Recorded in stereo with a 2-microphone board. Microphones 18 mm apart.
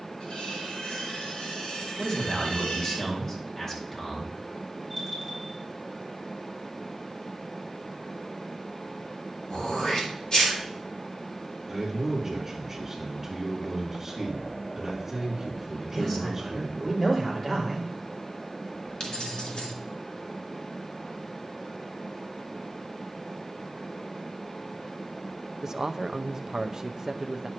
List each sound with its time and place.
0.2 s cutlery clinking: 75° left (ahead or behind), 3.5 m
2.0 s a man speaking: 25° left (ahead or behind), 2.5 m
4.9 s a bell: 5° left (ahead or behind), 4 m
9.5 s throat clearing: 45° left (ahead or behind), 4 m
11.7 s a man speaking: 20° right (ahead or behind), 3.5 m
15.9 s a man speaking: 25° left (ahead or behind), 4.5 m
19.0 s keys jangling: 70° left (ahead or behind), 1.8 m
25.6 s a man speaking: 30° right (ahead or behind), 0.5 m